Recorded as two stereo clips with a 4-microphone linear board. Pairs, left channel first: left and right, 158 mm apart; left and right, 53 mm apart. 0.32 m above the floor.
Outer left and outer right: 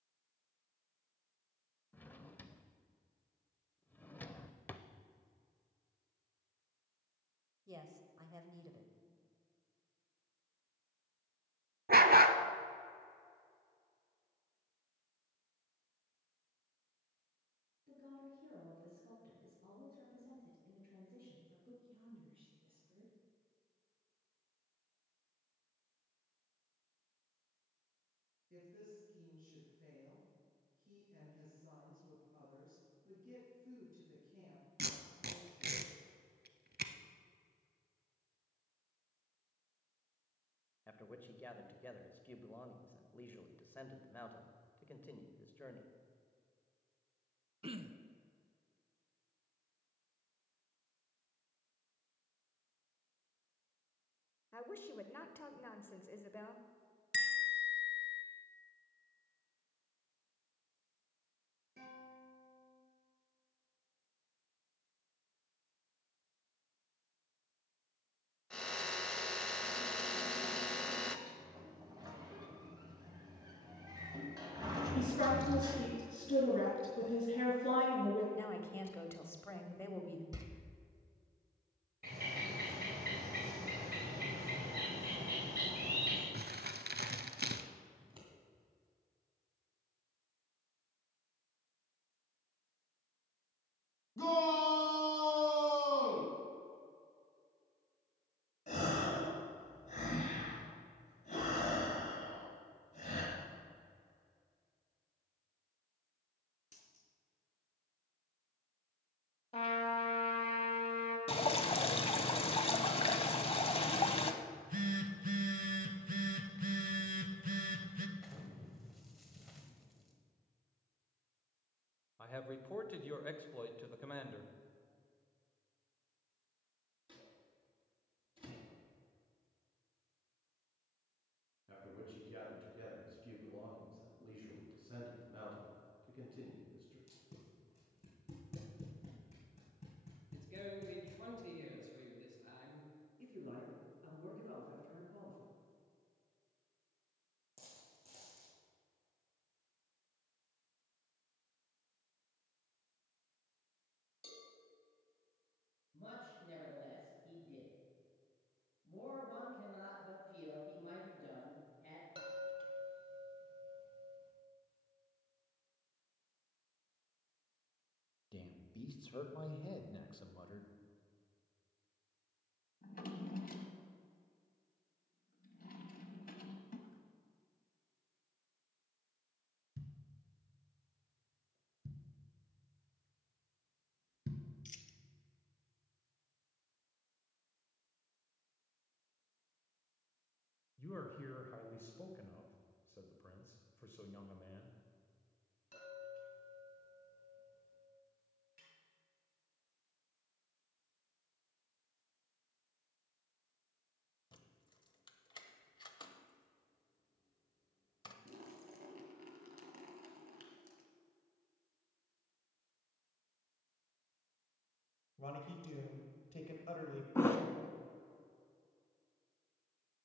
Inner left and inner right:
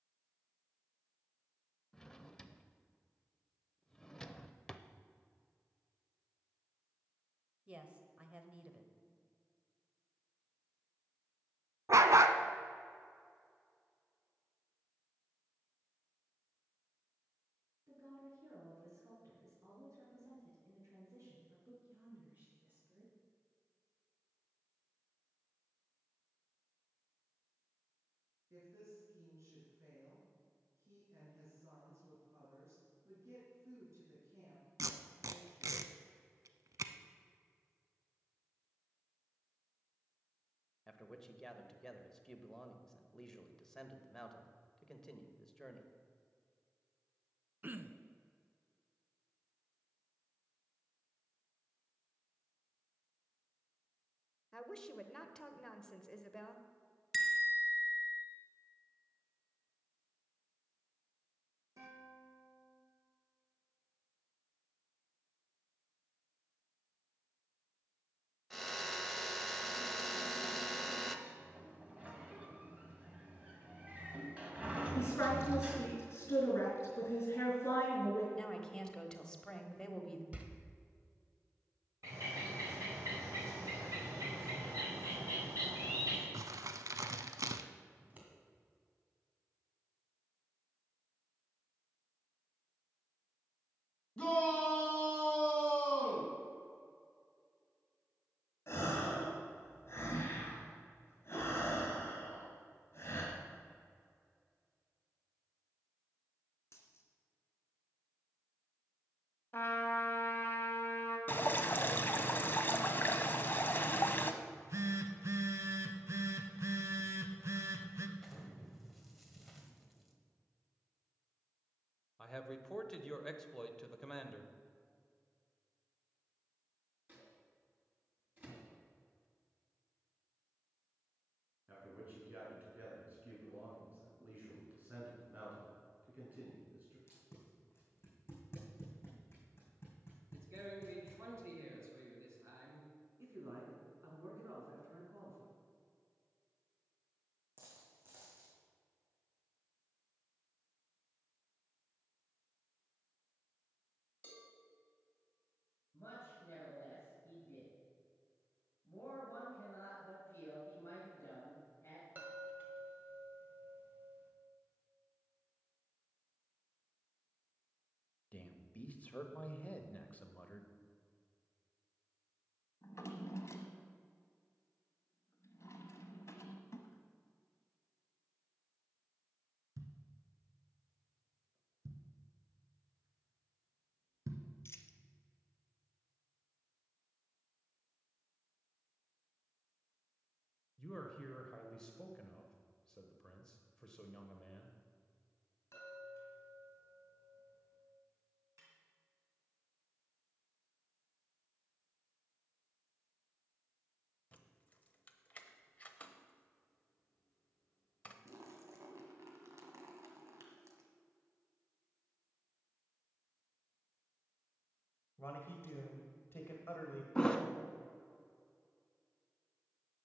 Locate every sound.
1.9 s a drawer: 10° left (ahead or behind), 0.6 m
7.7 s a woman speaking: 20° right (ahead or behind), 1.2 m
11.9 s a dog barking: 75° right (ahead or behind), 0.7 m
17.9 s a woman speaking: 70° right (ahead or behind), 4.5 m
21.6 s a woman speaking: 35° right (ahead or behind), 5 m
28.5 s a woman speaking: 60° right (ahead or behind), 4 m
34.8 s tape being pulled: 85° right, 0.6 m
40.9 s a man speaking: 10° left (ahead or behind), 1.0 m
47.6 s throat clearing: 40° right (ahead or behind), 0.5 m
54.5 s a woman speaking: 15° left (ahead or behind), 0.8 m
57.1 s a bell: 5° right (ahead or behind), 2.5 m
61.8 s a guitar: 85° right, 5 m
68.5 s a drill: 5° left (ahead or behind), 1.0 m
71.3 s a sliding door: 25° right (ahead or behind), 1.7 m
75.0 s a woman speaking: 50° left (ahead or behind), 4.5 m
78.3 s a woman speaking: 15° left (ahead or behind), 1.4 m
80.3 s a door slam: 25° right (ahead or behind), 1.2 m
82.0 s a bird: 75° right (ahead or behind), 4.5 m
86.3 s crumpling: 85° right, 0.6 m
88.0 s scissors: 30° right (ahead or behind), 2 m
94.2 s a shout: 20° left (ahead or behind), 3 m
98.7 s a gasp: 45° left (ahead or behind), 4 m
106.7 s a dropped coin: 50° left (ahead or behind), 2.0 m
109.5 s a trumpet: 40° left (ahead or behind), 1.9 m
111.3 s dripping: 35° left (ahead or behind), 0.8 m
114.4 s a phone buzzing: 60° right (ahead or behind), 0.9 m
118.2 s an explosion: centre (ahead or behind), 1.7 m
122.2 s a man speaking: 10° left (ahead or behind), 0.9 m
127.1 s a microwave: 30° right (ahead or behind), 3 m
131.7 s a man speaking: 30° right (ahead or behind), 4.5 m
137.1 s tape being pulled: 45° left (ahead or behind), 5 m
140.3 s a man speaking: 55° right (ahead or behind), 3.5 m
143.2 s a man speaking: 60° right (ahead or behind), 4 m
147.6 s a dropped coin: 40° right (ahead or behind), 3.5 m
154.2 s a cowbell: 35° left (ahead or behind), 2.5 m
155.9 s a man speaking: 45° left (ahead or behind), 4.5 m
162.2 s a chime: 35° right (ahead or behind), 1.9 m
168.3 s a man speaking: 30° left (ahead or behind), 1.1 m
172.8 s a drawer: 60° left (ahead or behind), 1.1 m
179.8 s a thud: 85° right, 1.5 m
184.7 s a dropped coin: 55° left (ahead or behind), 0.7 m
190.8 s a man speaking: 15° left (ahead or behind), 1.0 m
195.7 s a chime: 50° left (ahead or behind), 3.5 m
198.6 s a snare drum: 70° right (ahead or behind), 3 m
204.3 s keys jangling: 30° left (ahead or behind), 0.9 m
208.2 s a splash: 65° right (ahead or behind), 1.6 m
215.2 s a man speaking: 45° left (ahead or behind), 1.7 m
217.2 s a thud: 15° left (ahead or behind), 1.0 m